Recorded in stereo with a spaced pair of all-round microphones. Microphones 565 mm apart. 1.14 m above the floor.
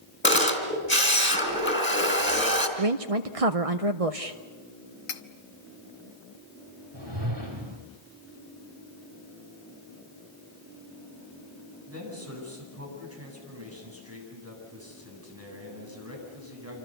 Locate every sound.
0.2 s a camera shutter: 20° left (ahead or behind), 3 m
2.8 s a woman speaking: 75° right (ahead or behind), 0.8 m
5.1 s cutlery clinking: 65° left (ahead or behind), 1.2 m
6.9 s a whoosh: 45° right (ahead or behind), 2 m
11.9 s a man speaking: 25° right (ahead or behind), 9 m